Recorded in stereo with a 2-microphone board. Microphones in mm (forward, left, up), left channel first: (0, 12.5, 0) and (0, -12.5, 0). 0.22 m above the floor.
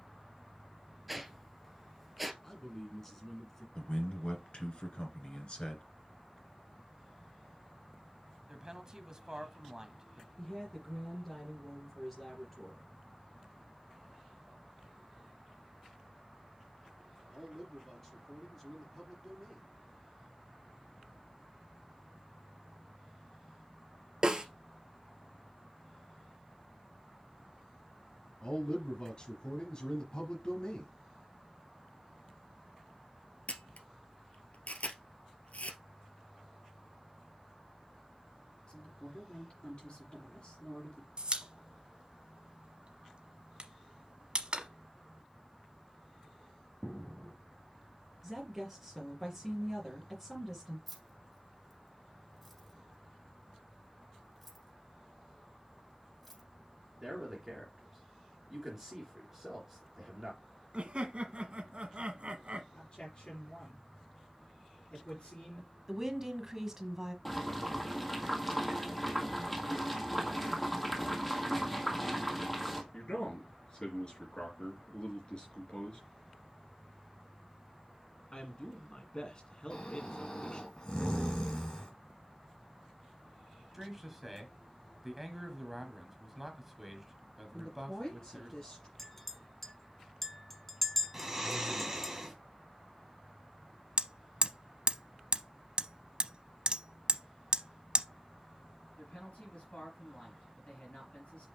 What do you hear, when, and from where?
1.1 s a whoosh: 5° right (ahead or behind), 0.9 m
2.4 s a man speaking: 20° left (ahead or behind), 3 m
3.8 s a man speaking: 45° left (ahead or behind), 2.5 m
8.5 s a woman speaking: 25° right (ahead or behind), 1.0 m
10.4 s a woman speaking: 10° left (ahead or behind), 3.5 m
17.3 s a man speaking: 10° left (ahead or behind), 4.5 m
24.2 s a snare drum: 25° right (ahead or behind), 1.7 m
28.4 s a man speaking: 40° left (ahead or behind), 1.3 m
33.5 s a camera shutter: 80° left, 1.4 m
38.7 s a woman speaking: 45° left (ahead or behind), 4 m
41.2 s a pop: 45° right (ahead or behind), 1.1 m
46.8 s footsteps: 40° left (ahead or behind), 1.9 m
48.2 s a woman speaking: 10° left (ahead or behind), 3.5 m
50.9 s keys jangling: 5° left (ahead or behind), 5 m
57.0 s a man speaking: 10° right (ahead or behind), 3.5 m
60.7 s laughter: 50° right (ahead or behind), 1.6 m
62.7 s a man speaking: 50° left (ahead or behind), 4 m
65.9 s a woman speaking: 20° right (ahead or behind), 1.3 m
67.2 s boiling: centre (ahead or behind), 1.6 m
72.9 s a man speaking: 45° left (ahead or behind), 4 m
78.3 s a man speaking: 35° left (ahead or behind), 2.0 m
79.7 s snoring: 35° left (ahead or behind), 2.5 m
83.7 s a man speaking: 10° right (ahead or behind), 1.5 m
87.5 s a woman speaking: 25° left (ahead or behind), 3.5 m
89.0 s a clink: 15° left (ahead or behind), 1.1 m
91.1 s snoring: 10° right (ahead or behind), 1.9 m
94.0 s hammering: 45° right (ahead or behind), 0.6 m
99.0 s a woman speaking: 65° left (ahead or behind), 5 m